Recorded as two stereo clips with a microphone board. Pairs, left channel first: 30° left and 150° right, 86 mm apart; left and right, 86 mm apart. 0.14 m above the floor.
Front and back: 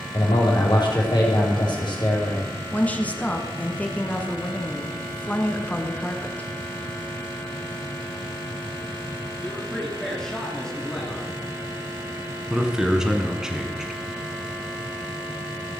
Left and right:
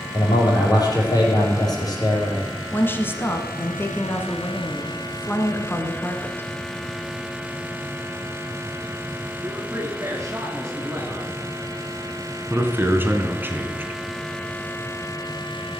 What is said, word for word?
In a moment, I watched her fade down the dusty stairway. When she stopped and, taking off her wedding ring, flung it upon the carpet. You were a pretty fair shot, Missus Lennox. What affairs are now changed?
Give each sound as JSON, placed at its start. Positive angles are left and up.
{"t": 0.1, "sound": "a man speaking", "azimuth_deg": 55, "distance_m": 4.5}
{"t": 2.7, "sound": "a woman speaking", "azimuth_deg": 80, "distance_m": 1.5}
{"t": 9.4, "sound": "a man speaking", "azimuth_deg": -50, "distance_m": 2.0}
{"t": 12.5, "sound": "a man speaking", "azimuth_deg": -75, "distance_m": 1.5}